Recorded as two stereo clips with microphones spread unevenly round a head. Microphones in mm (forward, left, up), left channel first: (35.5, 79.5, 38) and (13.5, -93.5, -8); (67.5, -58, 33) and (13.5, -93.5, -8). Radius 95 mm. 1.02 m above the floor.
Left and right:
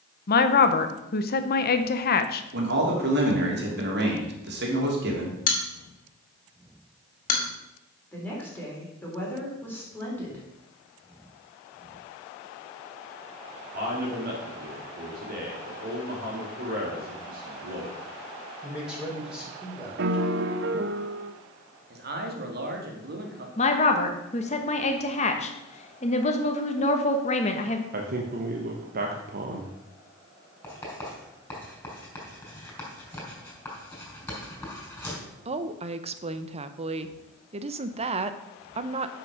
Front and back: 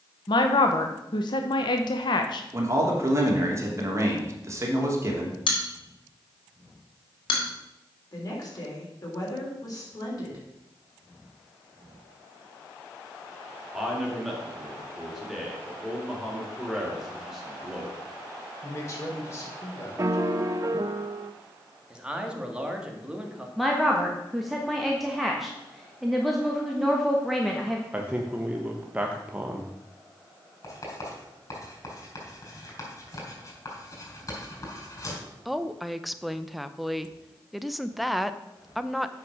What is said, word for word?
My Robert, who set my egg to hatch. When all the preliminaries had been arranged, the signal was given. The next day, the weather was splendid. I never met the boy before today, but old Muhammad Pereira is interesting bloke. He makes ready to secure that. His eyes were large and blue in color. My Robert, who set my egg to hatch, in the bosom of whose Norfolk raiment I have... I think when we look back upon... Oh, I explained happily, it isn't that. I'm not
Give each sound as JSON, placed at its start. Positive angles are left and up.
{"t": 0.3, "sound": "a woman speaking", "azimuth_deg": 75, "distance_m": 0.9}
{"t": 2.5, "sound": "a man speaking", "azimuth_deg": -115, "distance_m": 3.0}
{"t": 5.5, "sound": "a bell", "azimuth_deg": 35, "distance_m": 2.5}
{"t": 8.1, "sound": "a woman speaking", "azimuth_deg": 0, "distance_m": 3.5}
{"t": 13.7, "sound": "a man speaking", "azimuth_deg": -65, "distance_m": 4.0}
{"t": 18.6, "sound": "a man speaking", "azimuth_deg": -10, "distance_m": 4.0}
{"t": 20.0, "sound": "a piano", "azimuth_deg": -115, "distance_m": 0.7}
{"t": 21.9, "sound": "a man speaking", "azimuth_deg": -80, "distance_m": 2.0}
{"t": 23.6, "sound": "a woman speaking", "azimuth_deg": 140, "distance_m": 1.2}
{"t": 27.9, "sound": "a man speaking", "azimuth_deg": -95, "distance_m": 1.1}
{"t": 30.6, "sound": "writing", "azimuth_deg": 5, "distance_m": 4.5}
{"t": 35.5, "sound": "a woman speaking", "azimuth_deg": -95, "distance_m": 0.7}